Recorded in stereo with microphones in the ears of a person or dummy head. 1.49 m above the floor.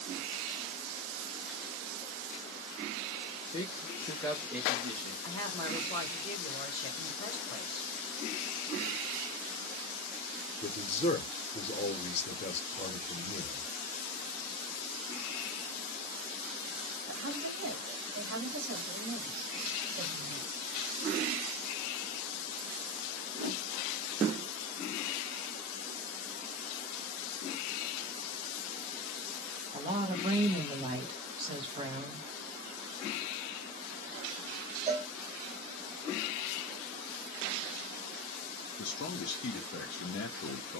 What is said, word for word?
Speak took up a position. I have my reply to give you, Lordship, in the first place. The dessert is always the best part of the meal. How's the head? And how did this help the names? A lot of rain in the night, says Brown. The strongest heat effects are naturally caused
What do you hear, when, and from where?
3.5 s a man speaking: 50° left (ahead or behind), 0.9 m; by 5.1 s 40° right (ahead or behind), 0.8 m
5.2 s a woman speaking: 35° left (ahead or behind), 1.4 m
10.6 s a man speaking: 35° left (ahead or behind), 0.7 m
17.1 s a woman speaking: 75° right (ahead or behind), 0.9 m
23.4 s a whoosh: 30° right (ahead or behind), 0.8 m
29.7 s a woman speaking: 25° right (ahead or behind), 1.1 m
34.9 s a cowbell: 25° right (ahead or behind), 1.2 m
38.8 s a man speaking: 60° left (ahead or behind), 0.5 m